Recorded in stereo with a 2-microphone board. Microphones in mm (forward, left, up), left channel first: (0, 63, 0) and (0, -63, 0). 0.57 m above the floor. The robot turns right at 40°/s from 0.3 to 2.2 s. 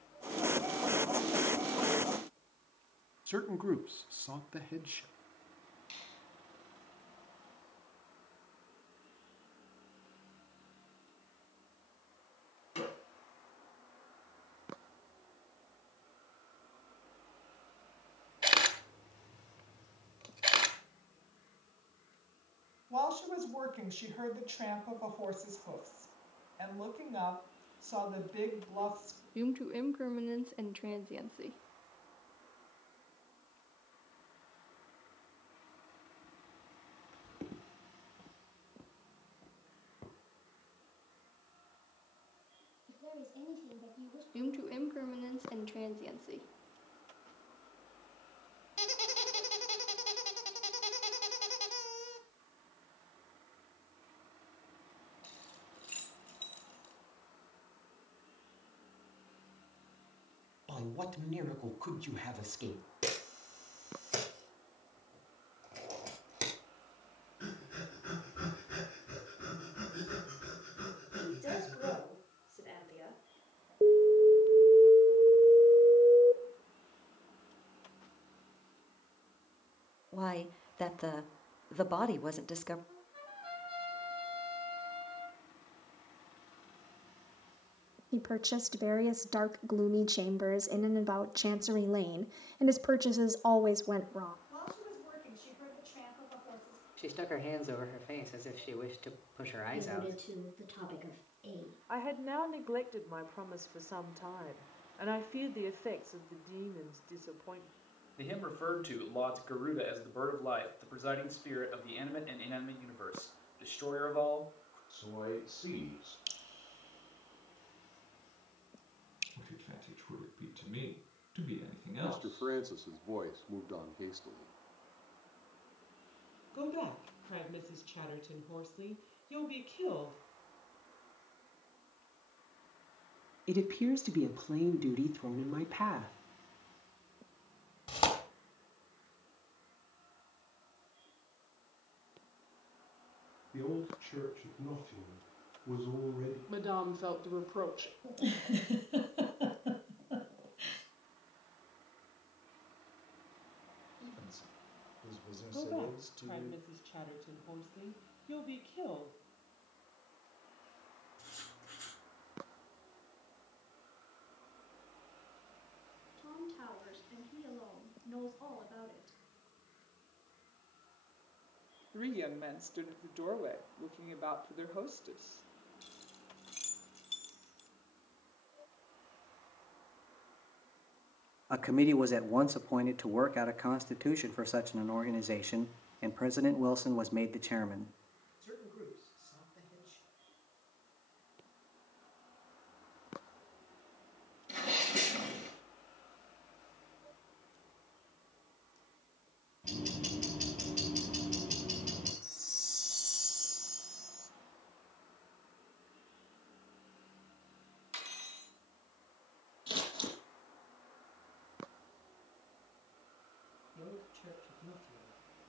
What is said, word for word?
Certain groups sought the headship. While she was working, she heard the tramp of a horse's hoofs, and looking up, saw the big bluffs doomed to impermanence and transiency. If there is anything that you wish doomed to impermanence and transiency. By what miracle could you have escaped? He does grow, said Anthea. Why, that the the body wasn't discovered. He purchased various dark, gloomy chambers in and about Chancery Lane, and his purchases always went wrong. While she was working, she heard the tramp of a horse's... She stuck her hands over her face as if she wished to push her eyes out. To the topic of A. I had now neglected my promise for some time, and I feared the effects of the demon's disappointment. The hymn referred to lauds Garuda as the bird of life, the presiding spirit of the animate and inanimate universe, destroyer of all. So I seize. What advantage would it be to me to be anything else? Mister Francis's voice moved on hastily. Go back, cried Missus Chatterton hoarsely. You'll be killed. It appears to be a plain duty thrown in my path. The old church at Nottingham was already... Madame felt the reproach. His business Go back, is to... cried Missus Chatterton hoarsely. You'll be killed. Tom Towers, and he alone, knows all about it. Three young men stood at the doorway, looking about for their hostess. A committee was at once appointed to work out a constitution for such an organization, and President Wilson was made the chairman. Certain groups sought the The old church of Nottingham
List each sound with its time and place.
3.3 s a man speaking: 15° right (ahead or behind), 1.0 m
5.9 s a finger snap: 45° left (ahead or behind), 4.5 m
12.8 s a gunshot: 50° left (ahead or behind), 3 m
18.4 s a camera shutter: 35° right (ahead or behind), 1.1 m
22.9 s a woman speaking: 55° right (ahead or behind), 3.5 m
29.4 s a woman speaking: 10° right (ahead or behind), 0.7 m
36.2 s footsteps: 80° right, 3.5 m; by 40.2 s 50° left (ahead or behind), 2.0 m
42.9 s a woman speaking: 35° right (ahead or behind), 4 m
44.3 s a woman speaking: centre (ahead or behind), 1.5 m
48.8 s a squeak: 60° left (ahead or behind), 1.3 m
55.2 s keys jangling: 10° left (ahead or behind), 2.5 m
60.7 s a man speaking: 70° right (ahead or behind), 2.5 m
63.0 s a camera shutter: 85° right, 5 m
67.4 s breathing: 15° left (ahead or behind), 6 m
71.2 s a woman speaking: 20° left (ahead or behind), 8.5 m
73.8 s an alarm: 55° right (ahead or behind), 1.3 m
80.1 s a woman speaking: 5° left (ahead or behind), 0.8 m
82.9 s a trumpet: 45° right (ahead or behind), 5.5 m
88.1 s a woman speaking: 30° right (ahead or behind), 0.7 m
94.5 s a woman speaking: 35° left (ahead or behind), 6.5 m
97.0 s a man speaking: 15° left (ahead or behind), 1.9 m
99.7 s a woman speaking: 75° right (ahead or behind), 5.5 m
101.9 s a woman speaking: 20° right (ahead or behind), 1.1 m
108.2 s a man speaking: 15° left (ahead or behind), 3 m
114.9 s a man speaking: 35° left (ahead or behind), 3 m
116.3 s dripping: 25° right (ahead or behind), 1.1 m
119.4 s a man speaking: 60° right (ahead or behind), 4.5 m
122.0 s a man speaking: 30° right (ahead or behind), 1.2 m
126.5 s a woman speaking: 50° left (ahead or behind), 2.5 m
133.5 s a woman speaking: 20° right (ahead or behind), 1.2 m
137.9 s tearing paper: 40° left (ahead or behind), 1.9 m
143.5 s a man speaking: 20° left (ahead or behind), 3.5 m
146.5 s a woman speaking: 35° right (ahead or behind), 1.7 m
148.0 s a giggle: 55° right (ahead or behind), 3 m
154.0 s a man speaking: 35° left (ahead or behind), 2 m
155.5 s a woman speaking: 40° left (ahead or behind), 1.3 m
161.2 s writing: 20° left (ahead or behind), 8 m
166.2 s a woman speaking: centre (ahead or behind), 5.5 m
171.9 s a woman speaking: 50° right (ahead or behind), 1.1 m
175.8 s keys jangling: 50° left (ahead or behind), 1.6 m
181.5 s a man speaking: 20° right (ahead or behind), 0.8 m
188.4 s a man speaking: 5° left (ahead or behind), 9 m
194.5 s a sneeze: 75° right (ahead or behind), 8 m
199.6 s ticking: 75° right (ahead or behind), 4.5 m
202.2 s a chime: 5° right (ahead or behind), 0.7 m
207.9 s cutlery clinking: 60° right (ahead or behind), 3.5 m
209.7 s scissors: 45° right (ahead or behind), 3.5 m
213.8 s a man speaking: 60° right (ahead or behind), 5 m